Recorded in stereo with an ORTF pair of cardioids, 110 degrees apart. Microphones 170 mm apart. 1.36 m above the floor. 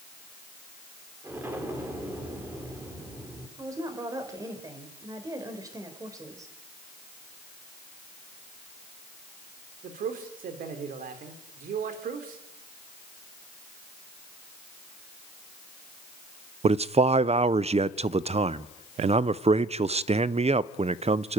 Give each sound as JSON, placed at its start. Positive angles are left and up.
{"t": 1.2, "sound": "an explosion", "azimuth_deg": -15, "distance_m": 4.5}
{"t": 3.6, "sound": "a woman speaking", "azimuth_deg": -20, "distance_m": 4.5}
{"t": 9.8, "sound": "a man speaking", "azimuth_deg": -55, "distance_m": 4.0}
{"t": 16.6, "sound": "a man speaking", "azimuth_deg": -40, "distance_m": 0.5}